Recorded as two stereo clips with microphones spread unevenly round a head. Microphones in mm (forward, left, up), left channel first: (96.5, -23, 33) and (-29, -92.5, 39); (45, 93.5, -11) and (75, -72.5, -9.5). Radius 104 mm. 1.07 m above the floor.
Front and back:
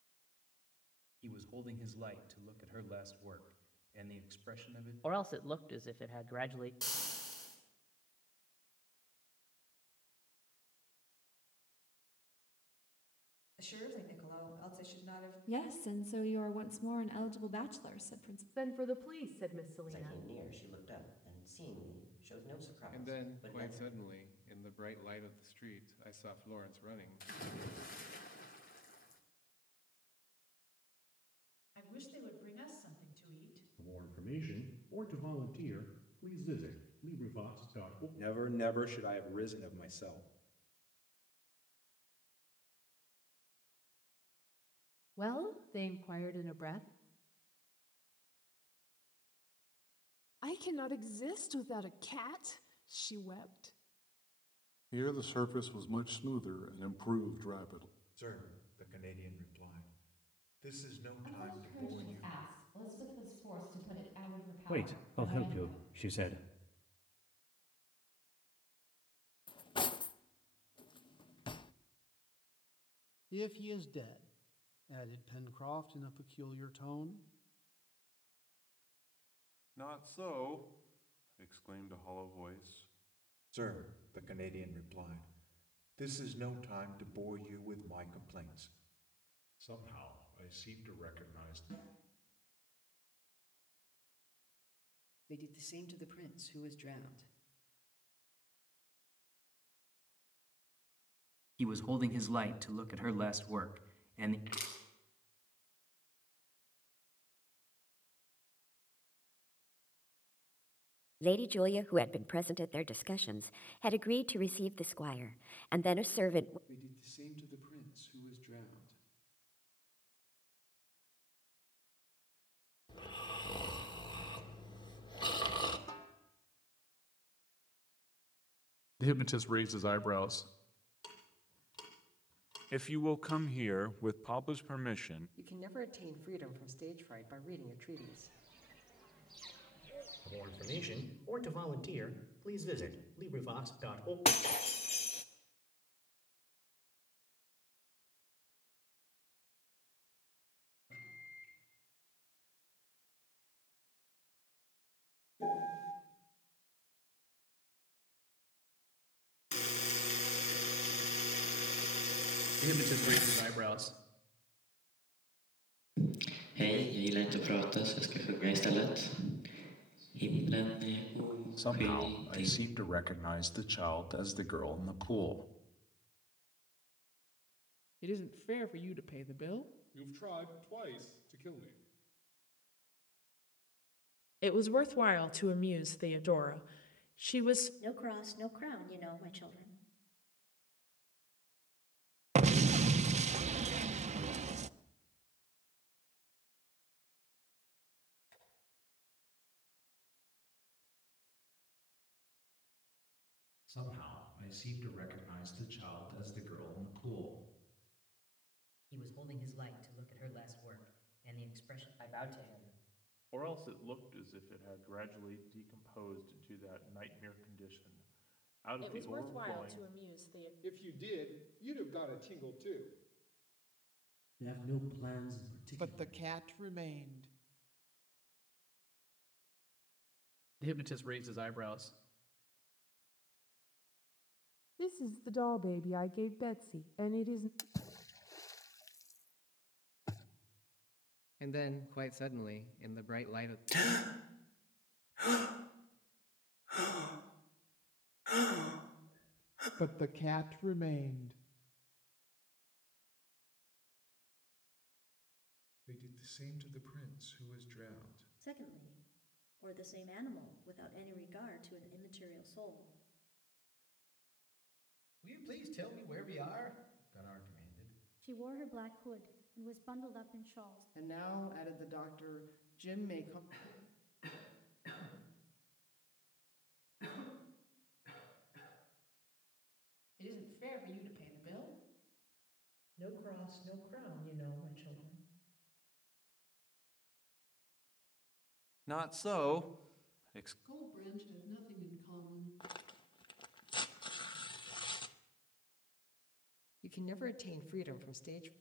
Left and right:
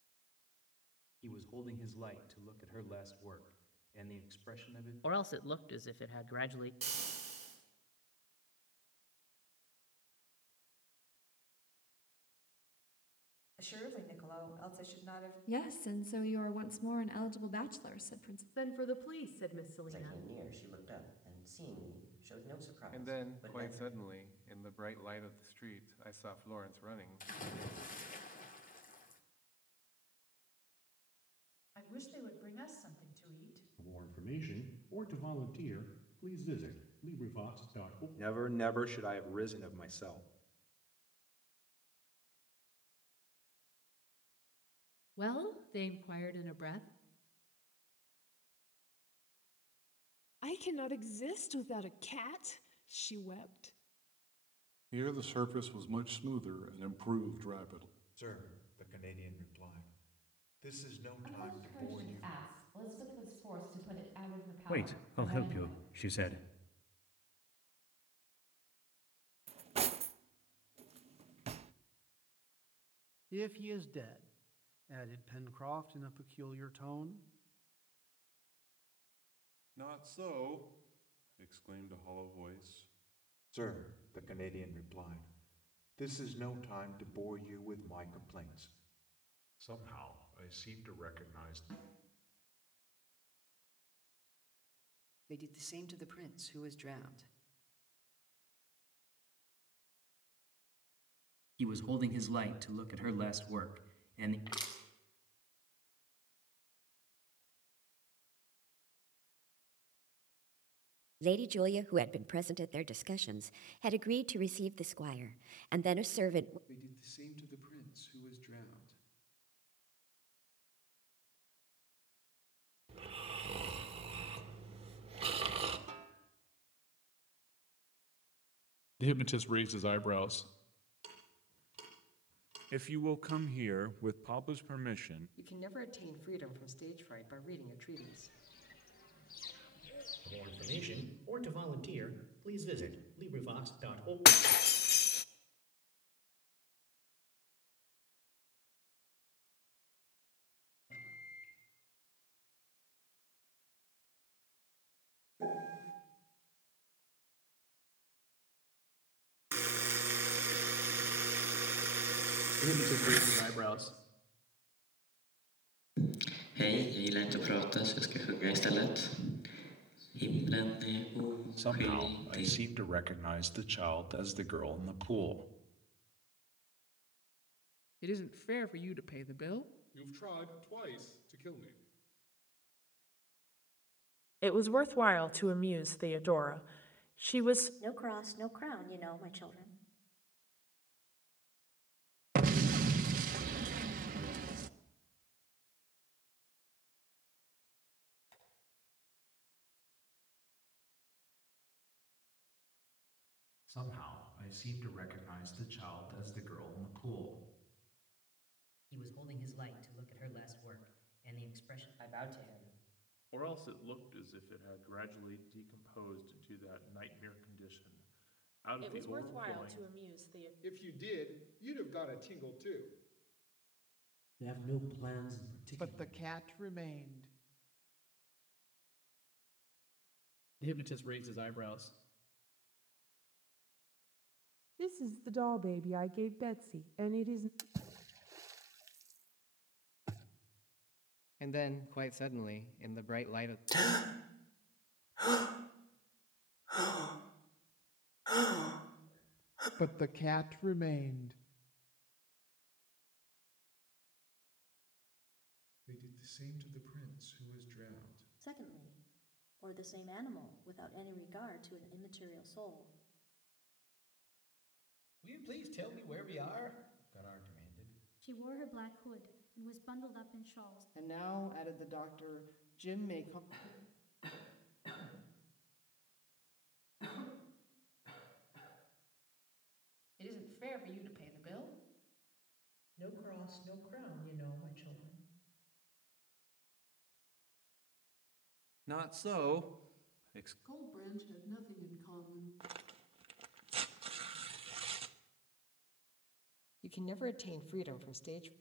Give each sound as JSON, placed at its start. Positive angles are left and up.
{"t": 1.2, "sound": "a man speaking", "azimuth_deg": 160, "distance_m": 2.0}
{"t": 5.0, "sound": "a man speaking", "azimuth_deg": 110, "distance_m": 0.7}
{"t": 6.8, "sound": "frying", "azimuth_deg": -30, "distance_m": 8.5}
{"t": 13.6, "sound": "a woman speaking", "azimuth_deg": 25, "distance_m": 6.5}
{"t": 15.5, "sound": "a woman speaking", "azimuth_deg": 75, "distance_m": 1.8}
{"t": 18.6, "sound": "a woman speaking", "azimuth_deg": 115, "distance_m": 1.7}
{"t": 19.9, "sound": "a man speaking", "azimuth_deg": -10, "distance_m": 7.0}
{"t": 22.9, "sound": "a man speaking", "azimuth_deg": 25, "distance_m": 1.8}
{"t": 27.2, "sound": "a splash", "azimuth_deg": 65, "distance_m": 2.0}
{"t": 31.8, "sound": "a woman speaking", "azimuth_deg": 30, "distance_m": 7.0}
{"t": 33.8, "sound": "a man speaking", "azimuth_deg": 55, "distance_m": 3.0}
{"t": 38.2, "sound": "a man speaking", "azimuth_deg": 15, "distance_m": 2.5}
{"t": 45.2, "sound": "a woman speaking", "azimuth_deg": 100, "distance_m": 1.2}
{"t": 50.4, "sound": "a woman speaking", "azimuth_deg": 75, "distance_m": 0.7}
{"t": 54.9, "sound": "a man speaking", "azimuth_deg": -25, "distance_m": 1.8}
{"t": 58.2, "sound": "a man speaking", "azimuth_deg": 65, "distance_m": 4.0}
{"t": 61.2, "sound": "a woman speaking", "azimuth_deg": 0, "distance_m": 8.0}
{"t": 64.7, "sound": "a man speaking", "azimuth_deg": 85, "distance_m": 1.3}
{"t": 69.5, "sound": "cutlery clinking", "azimuth_deg": -25, "distance_m": 0.5}
{"t": 73.3, "sound": "a man speaking", "azimuth_deg": 0, "distance_m": 1.0}
{"t": 79.8, "sound": "a man speaking", "azimuth_deg": -45, "distance_m": 1.9}
{"t": 83.5, "sound": "a man speaking", "azimuth_deg": 165, "distance_m": 1.7}
{"t": 89.6, "sound": "a man speaking", "azimuth_deg": 15, "distance_m": 4.0}
{"t": 91.7, "sound": "a snare drum", "azimuth_deg": 15, "distance_m": 7.5}
{"t": 95.3, "sound": "a man speaking", "azimuth_deg": 10, "distance_m": 2.5}
{"t": 101.6, "sound": "a man speaking", "azimuth_deg": -70, "distance_m": 2.0}
{"t": 104.5, "sound": "crushing", "azimuth_deg": 35, "distance_m": 6.0}
{"t": 111.2, "sound": "a woman speaking", "azimuth_deg": -45, "distance_m": 0.6}
{"t": 116.7, "sound": "a man speaking", "azimuth_deg": 80, "distance_m": 3.0}
{"t": 122.9, "sound": "snoring", "azimuth_deg": -25, "distance_m": 2.5}
{"t": 125.9, "sound": "a snare drum", "azimuth_deg": -35, "distance_m": 3.5}
{"t": 129.0, "sound": "a man speaking", "azimuth_deg": 80, "distance_m": 0.8}
{"t": 131.0, "sound": "ticking", "azimuth_deg": -30, "distance_m": 10.0}
{"t": 132.7, "sound": "a man speaking", "azimuth_deg": -55, "distance_m": 0.6}
{"t": 135.4, "sound": "a man speaking", "azimuth_deg": 130, "distance_m": 2.0}
{"t": 138.0, "sound": "footsteps", "azimuth_deg": 130, "distance_m": 2.5}
{"t": 140.2, "sound": "a man speaking", "azimuth_deg": -35, "distance_m": 4.5}
{"t": 144.2, "sound": "breaking glass", "azimuth_deg": 90, "distance_m": 0.5}
{"t": 150.9, "sound": "a microwave", "azimuth_deg": 65, "distance_m": 5.0}
{"t": 155.4, "sound": "a piano", "azimuth_deg": -5, "distance_m": 8.0}
{"t": 159.5, "sound": "a buzzer", "azimuth_deg": -5, "distance_m": 3.0}
{"t": 162.6, "sound": "a man speaking", "azimuth_deg": 170, "distance_m": 1.5}
{"t": 166.0, "sound": "singing", "azimuth_deg": 85, "distance_m": 4.0}
{"t": 171.6, "sound": "a man speaking", "azimuth_deg": -30, "distance_m": 1.9}
{"t": 178.0, "sound": "a woman speaking", "azimuth_deg": 80, "distance_m": 0.7}
{"t": 179.9, "sound": "a man speaking", "azimuth_deg": 75, "distance_m": 2.5}
{"t": 184.4, "sound": "a woman speaking", "azimuth_deg": 25, "distance_m": 0.9}
{"t": 187.8, "sound": "a woman speaking", "azimuth_deg": 25, "distance_m": 2.5}
{"t": 192.3, "sound": "an explosion", "azimuth_deg": -120, "distance_m": 0.7}
{"t": 198.3, "sound": "tapping", "azimuth_deg": 45, "distance_m": 9.5}
{"t": 203.7, "sound": "a man speaking", "azimuth_deg": 25, "distance_m": 9.5}
{"t": 208.9, "sound": "a man speaking", "azimuth_deg": 70, "distance_m": 5.0}
{"t": 212.0, "sound": "a man speaking", "azimuth_deg": -20, "distance_m": 6.5}
{"t": 213.3, "sound": "a man speaking", "azimuth_deg": 110, "distance_m": 1.9}
{"t": 218.8, "sound": "a woman speaking", "azimuth_deg": -25, "distance_m": 2.5}
{"t": 220.6, "sound": "a woman speaking", "azimuth_deg": 85, "distance_m": 3.0}
{"t": 224.4, "sound": "a man speaking", "azimuth_deg": 60, "distance_m": 3.5}
{"t": 225.8, "sound": "a woman speaking", "azimuth_deg": -175, "distance_m": 1.0}
{"t": 230.6, "sound": "a man speaking", "azimuth_deg": 120, "distance_m": 0.9}
{"t": 234.8, "sound": "a woman speaking", "azimuth_deg": -25, "distance_m": 0.6}
{"t": 237.6, "sound": "a splash", "azimuth_deg": -20, "distance_m": 0.6}
{"t": 241.4, "sound": "a man speaking", "azimuth_deg": 60, "distance_m": 0.8}
{"t": 243.7, "sound": "a gasp", "azimuth_deg": 35, "distance_m": 2.5}
{"t": 249.8, "sound": "a woman speaking", "azimuth_deg": 70, "distance_m": 0.5}
{"t": 255.9, "sound": "a man speaking", "azimuth_deg": -50, "distance_m": 5.0}
{"t": 258.4, "sound": "a woman speaking", "azimuth_deg": 35, "distance_m": 2.5}
{"t": 265.2, "sound": "a man speaking", "azimuth_deg": 55, "distance_m": 4.5}
{"t": 268.2, "sound": "a woman speaking", "azimuth_deg": 130, "distance_m": 2.0}
{"t": 270.9, "sound": "a man speaking", "azimuth_deg": 60, "distance_m": 2.0}
{"t": 273.5, "sound": "a cough", "azimuth_deg": 45, "distance_m": 9.5}
{"t": 280.2, "sound": "a woman speaking", "azimuth_deg": 15, "distance_m": 7.5}
{"t": 283.0, "sound": "a woman speaking", "azimuth_deg": 75, "distance_m": 4.5}
{"t": 288.9, "sound": "a man speaking", "azimuth_deg": -60, "distance_m": 1.3}
{"t": 290.6, "sound": "a woman speaking", "azimuth_deg": 30, "distance_m": 8.0}
{"t": 292.6, "sound": "tearing paper", "azimuth_deg": -25, "distance_m": 1.2}
{"t": 296.8, "sound": "a man speaking", "azimuth_deg": 45, "distance_m": 1.2}